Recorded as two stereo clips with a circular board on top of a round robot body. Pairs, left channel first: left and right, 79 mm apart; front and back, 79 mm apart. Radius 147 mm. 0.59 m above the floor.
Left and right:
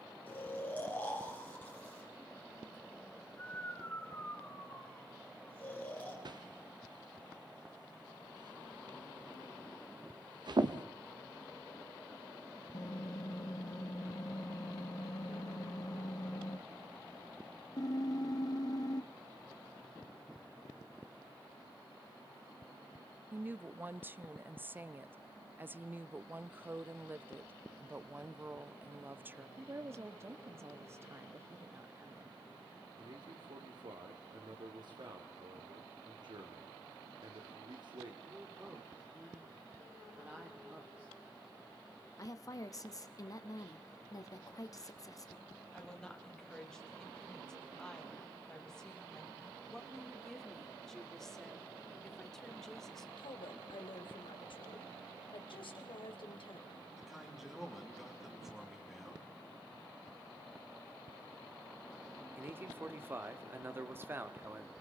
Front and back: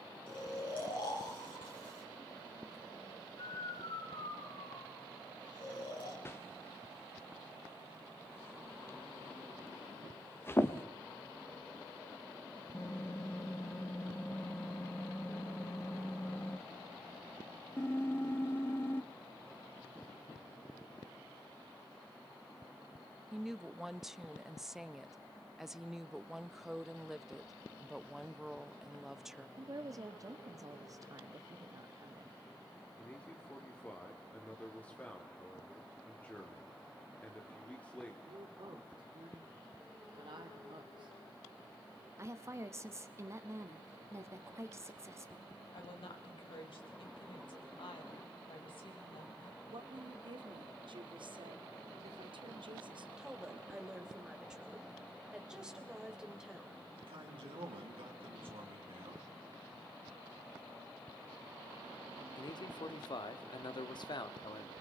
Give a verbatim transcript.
He knew but one tune and sang it, as he knew but one code and lived it, and but one girl and loved her. And where was old Duncans all this time, but he did not come in? In eighteen forty-five, another was found, however, in Germany, and a few weeks later... But I looked. I have fired since in that manner, and have been quite successful. I will not encourage the complaints of fire by receiving them. What will you give me? Judas said. If I turn Jesus, tell them I learned from my betrothed. Had just arrived in town. Kind gentleman got them for me, ma'am. In eighteen forty-five, another was found, however,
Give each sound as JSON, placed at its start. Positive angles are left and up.
{"t": 0.3, "sound": "snoring", "azimuth_deg": 20, "distance_m": 6.5}
{"t": 6.2, "sound": "a whoosh", "azimuth_deg": -60, "distance_m": 1.4}
{"t": 12.7, "sound": "typing on a keyboard", "azimuth_deg": 60, "distance_m": 1.4}
{"t": 23.3, "sound": "a woman speaking", "azimuth_deg": -100, "distance_m": 0.6}
{"t": 29.6, "sound": "a woman speaking", "azimuth_deg": -145, "distance_m": 0.9}
{"t": 33.0, "sound": "a man speaking", "azimuth_deg": -75, "distance_m": 2.5}
{"t": 38.2, "sound": "a woman speaking", "azimuth_deg": -160, "distance_m": 2.5}
{"t": 42.2, "sound": "a woman speaking", "azimuth_deg": 130, "distance_m": 1.7}
{"t": 45.7, "sound": "a woman speaking", "azimuth_deg": 10, "distance_m": 4.0}
{"t": 49.7, "sound": "a woman speaking", "azimuth_deg": 175, "distance_m": 1.8}
{"t": 53.2, "sound": "a woman speaking", "azimuth_deg": 100, "distance_m": 3.0}
{"t": 57.0, "sound": "a man speaking", "azimuth_deg": -175, "distance_m": 5.0}
{"t": 62.3, "sound": "a man speaking", "azimuth_deg": -25, "distance_m": 1.6}